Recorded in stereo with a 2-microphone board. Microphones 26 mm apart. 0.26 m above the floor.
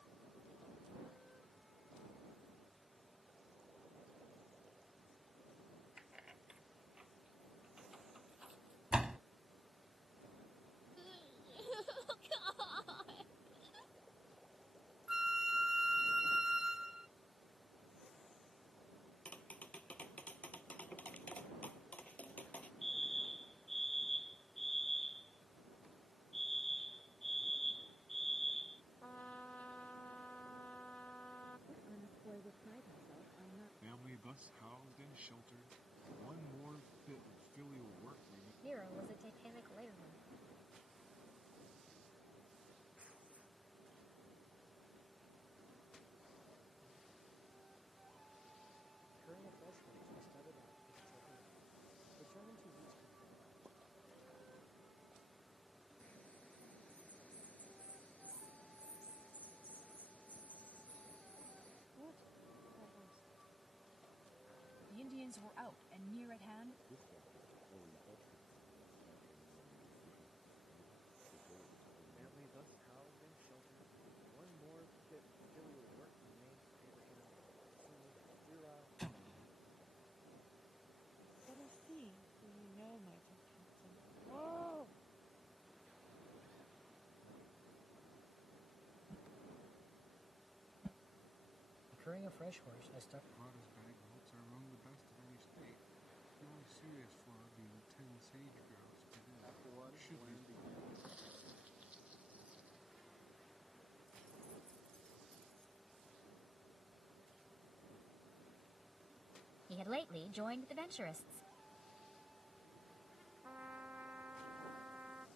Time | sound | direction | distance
6.0 | keys jangling | 20° right (ahead or behind) | ?
8.9 | a door slam | 40° right (ahead or behind) | ?
11.0 | crying | 15° left (ahead or behind) | ?
15.1 | a flute | 25° right (ahead or behind) | ?
19.2 | tapping | 70° left (ahead or behind) | ?
22.8 | a fire alarm | 10° left (ahead or behind) | ?
29.0 | a trumpet | 65° left (ahead or behind) | ?
31.7 | a woman speaking | 20° right (ahead or behind) | ?
33.8 | a man speaking | 55° right (ahead or behind) | ?
38.6 | a woman speaking | 20° right (ahead or behind) | ?
43.0 | tearing paper | 70° right (ahead or behind) | ?
49.1 | a man speaking | 25° left (ahead or behind) | ?
53.6 | a pop | 35° left (ahead or behind) | ?
56.0 | a bird | 75° left (ahead or behind) | ?
62.0 | a woman speaking | 60° right (ahead or behind) | ?
64.9 | a woman speaking | 10° right (ahead or behind) | ?
66.9 | a man speaking | 70° left (ahead or behind) | ?
72.2 | a man speaking | 60° right (ahead or behind) | ?
79.0 | an explosion | 15° left (ahead or behind) | ?
81.5 | a woman speaking | 55° left (ahead or behind) | ?
84.3 | a scream | 15° left (ahead or behind) | ?
89.1 | a whoosh | 10° right (ahead or behind) | ?
91.9 | a man speaking | 20° right (ahead or behind) | ?
93.3 | a man speaking | 15° left (ahead or behind) | ?
99.4 | a man speaking | 85° right | ?
101.0 | a crack | 55° right (ahead or behind) | ?
104.1 | keys jangling | 30° left (ahead or behind) | ?
109.7 | a woman speaking | 20° right (ahead or behind) | ?
113.4 | a trumpet | 85° right | ?